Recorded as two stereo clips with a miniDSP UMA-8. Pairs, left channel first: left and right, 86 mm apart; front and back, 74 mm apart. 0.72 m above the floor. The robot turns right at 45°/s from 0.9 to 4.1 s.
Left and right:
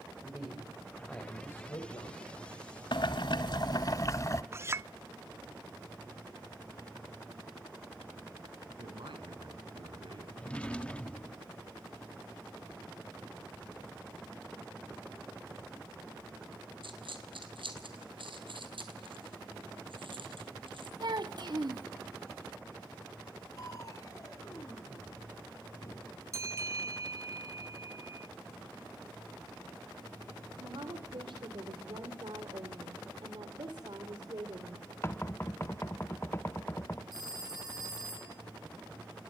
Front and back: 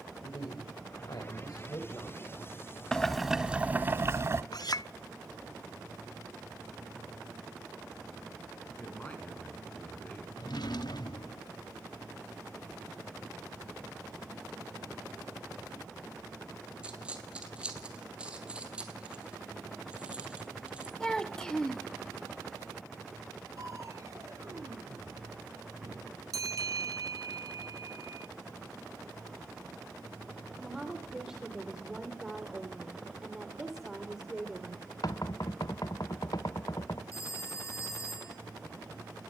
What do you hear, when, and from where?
0.2 s a man speaking: straight ahead, 3 m; by 2.3 s 65° left, 3 m
2.9 s boiling: 80° left, 0.9 m; by 4.4 s 135° left, 0.9 m
4.5 s a clink: 30° right, 0.6 m
8.8 s a man speaking: 70° right, 6.5 m
10.4 s a drawer: 10° left, 0.6 m
16.8 s a dropped coin: 105° right, 3 m
21.0 s a child speaking: 80° right, 0.9 m
23.6 s crushing: 135° left, 3.5 m
26.3 s a bell: 145° right, 0.9 m
30.6 s a woman speaking: 100° right, 2.5 m
35.0 s knocking: 30° left, 0.6 m
37.1 s a phone ringing: 50° right, 6.5 m